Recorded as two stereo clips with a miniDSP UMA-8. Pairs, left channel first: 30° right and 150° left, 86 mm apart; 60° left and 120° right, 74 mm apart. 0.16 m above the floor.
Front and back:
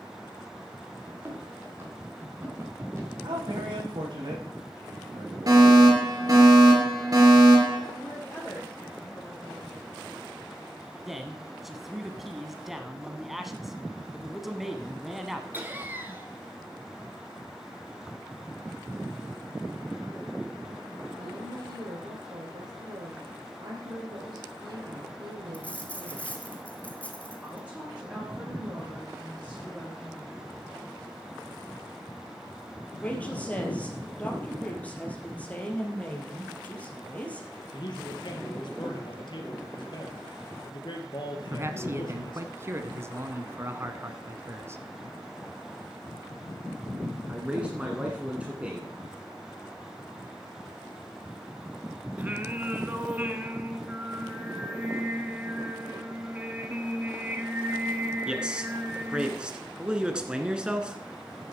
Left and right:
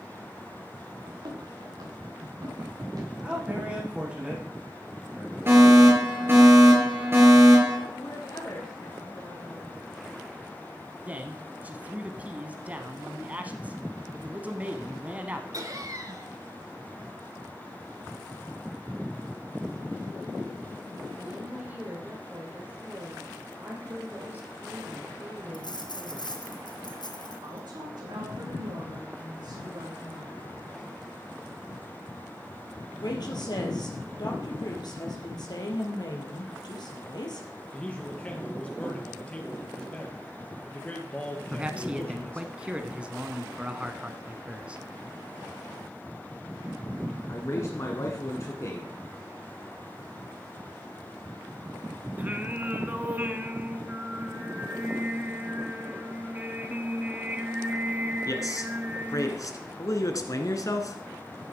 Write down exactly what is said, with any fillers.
How very unfortunate. Then she threw the peas down among the ashes, but the little maiden ran out. Rachel says, Doctor Bruce has been staying in Maiden two Sundays. The usual chemical was burning on the table of his bed. The great ball. Perhaps he had been quite cured of his longing for a hard heart like hers. I raised my rifle and took aim. Yes, great. Will you explain yourself?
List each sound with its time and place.
1.0 s running footsteps: 145° right, 5 m; by 3.1 s 155° right, 7.5 m
3.2 s a man speaking: 165° left, 6.5 m
5.5 s a fire alarm: 175° right, 5.5 m
7.9 s a woman speaking: 40° left, 5 m
11.1 s a man speaking: 130° right, 1.3 m
15.5 s laughter: 150° right, 3 m
21.1 s a woman speaking: 175° left, 7 m
25.5 s a dropped coin: 45° left, 2.0 m
27.4 s a woman speaking: 130° right, 8 m
33.0 s a woman speaking: 45° left, 3.5 m
37.7 s a man speaking: 10° right, 3.5 m
41.5 s a man speaking: 175° left, 1.2 m
47.3 s a man speaking: 85° left, 1.9 m
52.2 s singing: 160° right, 1.4 m
58.2 s a man speaking: 75° left, 1.9 m